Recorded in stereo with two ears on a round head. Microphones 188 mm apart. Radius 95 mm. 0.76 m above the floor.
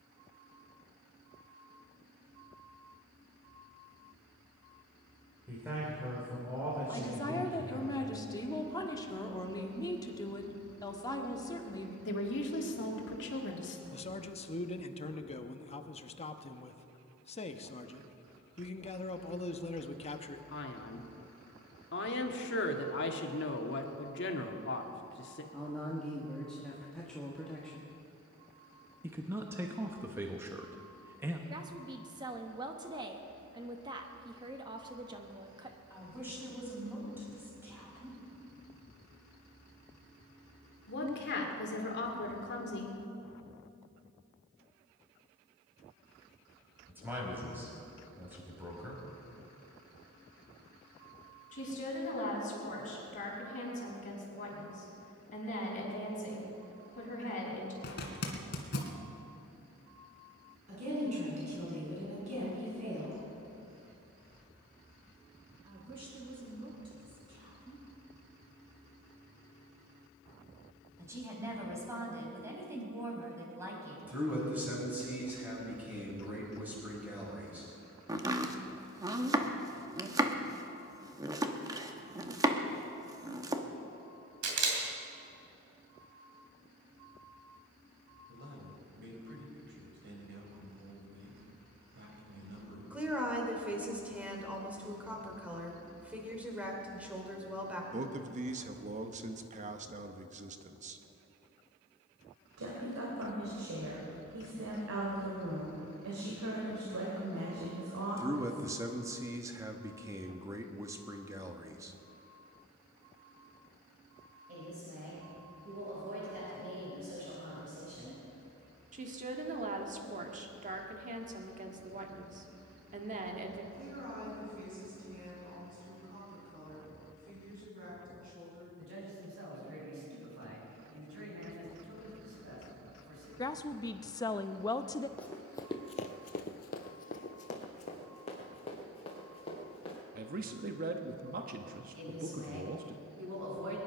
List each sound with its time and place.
5.5 s a man speaking: 10° right (ahead or behind), 3 m
6.9 s a woman speaking: 20° left (ahead or behind), 1.7 m
12.1 s a woman speaking: 60° left (ahead or behind), 2.0 m
13.9 s a man speaking: 30° left (ahead or behind), 0.9 m
20.5 s a man speaking: 55° left (ahead or behind), 1.4 m
25.5 s a man speaking: 5° left (ahead or behind), 1.6 m
29.0 s a man speaking: 10° right (ahead or behind), 0.9 m
31.5 s a woman speaking: 20° right (ahead or behind), 1.1 m
35.9 s a woman speaking: 10° right (ahead or behind), 5 m
40.9 s a woman speaking: 55° left (ahead or behind), 2.5 m
46.9 s a man speaking: 10° right (ahead or behind), 4.5 m
51.5 s a woman speaking: 40° left (ahead or behind), 5 m
57.8 s a zipper: 55° left (ahead or behind), 2 m
60.7 s a woman speaking: 35° right (ahead or behind), 7 m
65.6 s a woman speaking: 25° right (ahead or behind), 7 m
71.0 s a woman speaking: 15° right (ahead or behind), 4 m
74.1 s a man speaking: 10° right (ahead or behind), 5.5 m
78.1 s chopping: 15° right (ahead or behind), 1.0 m
84.4 s a camera shutter: 90° right, 3 m
88.3 s a man speaking: 60° right (ahead or behind), 4.5 m
92.9 s a woman speaking: 5° right (ahead or behind), 3 m
97.9 s a man speaking: 35° right (ahead or behind), 0.9 m
102.6 s a woman speaking: 80° right, 2.5 m
108.2 s a man speaking: 15° right (ahead or behind), 1.1 m
114.5 s a woman speaking: 40° right (ahead or behind), 3.5 m
118.9 s a woman speaking: 40° right (ahead or behind), 1.7 m
123.7 s a woman speaking: 40° right (ahead or behind), 7 m
128.8 s a man speaking: 80° right, 6.5 m
133.4 s a woman speaking: 20° left (ahead or behind), 0.5 m
135.2 s running footsteps: 5° left (ahead or behind), 1.5 m; by 140.0 s 25° left (ahead or behind), 5 m
140.2 s a man speaking: 40° right (ahead or behind), 0.8 m
141.9 s a woman speaking: 75° right (ahead or behind), 6.5 m